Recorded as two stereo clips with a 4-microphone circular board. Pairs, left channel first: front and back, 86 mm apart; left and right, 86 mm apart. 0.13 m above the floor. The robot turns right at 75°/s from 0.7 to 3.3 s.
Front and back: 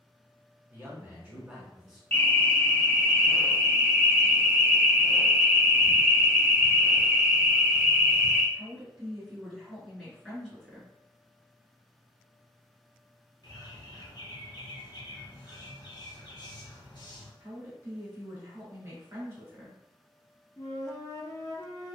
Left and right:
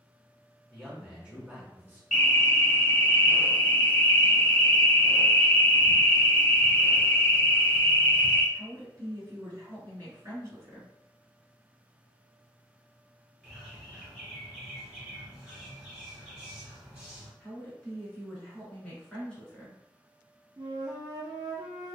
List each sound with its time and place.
0.7 s a man speaking: 170° left, 1.1 m; by 2.0 s 90° right, 1.1 m
2.1 s an alarm: 15° left, 0.9 m; by 8.4 s 105° left, 0.9 m
8.5 s a woman speaking: 85° right, 2.0 m
13.4 s a bird: 15° right, 1.4 m
17.4 s a woman speaking: 155° left, 1.2 m
20.6 s a flute: 45° right, 1.0 m